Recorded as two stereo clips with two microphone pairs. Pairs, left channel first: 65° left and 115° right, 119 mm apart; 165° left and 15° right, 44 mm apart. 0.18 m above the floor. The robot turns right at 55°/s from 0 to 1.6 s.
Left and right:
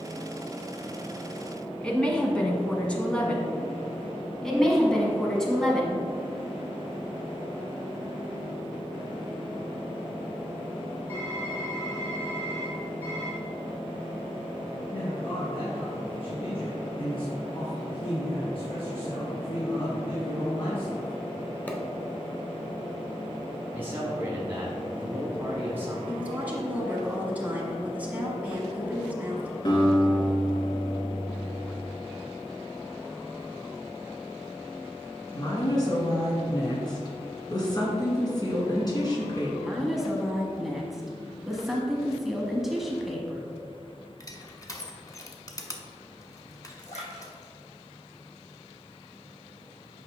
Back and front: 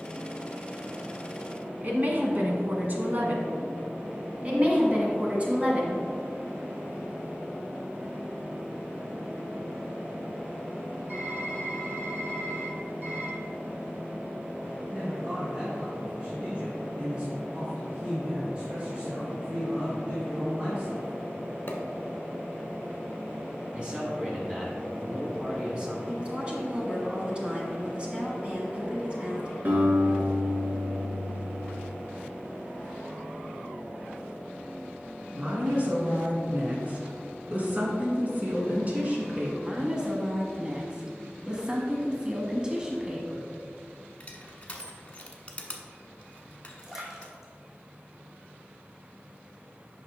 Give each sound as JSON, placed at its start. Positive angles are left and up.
{"t": 1.8, "sound": "a woman speaking", "azimuth_deg": -10, "distance_m": 1.3}
{"t": 4.4, "sound": "a woman speaking", "azimuth_deg": -20, "distance_m": 1.8}
{"t": 11.1, "sound": "typing on a keyboard", "azimuth_deg": 0, "distance_m": 2.0}
{"t": 14.9, "sound": "a man speaking", "azimuth_deg": 45, "distance_m": 2.5}
{"t": 21.7, "sound": "a pop", "azimuth_deg": 135, "distance_m": 1.0}
{"t": 23.7, "sound": "a man speaking", "azimuth_deg": -65, "distance_m": 1.1}
{"t": 26.1, "sound": "a woman speaking", "azimuth_deg": -50, "distance_m": 1.8}
{"t": 29.6, "sound": "a guitar", "azimuth_deg": 25, "distance_m": 2.0}
{"t": 35.3, "sound": "a woman speaking", "azimuth_deg": 25, "distance_m": 2.0}
{"t": 39.6, "sound": "a woman speaking", "azimuth_deg": -30, "distance_m": 1.1}
{"t": 44.2, "sound": "crushing", "azimuth_deg": 115, "distance_m": 0.9}
{"t": 46.8, "sound": "a splash", "azimuth_deg": 65, "distance_m": 1.7}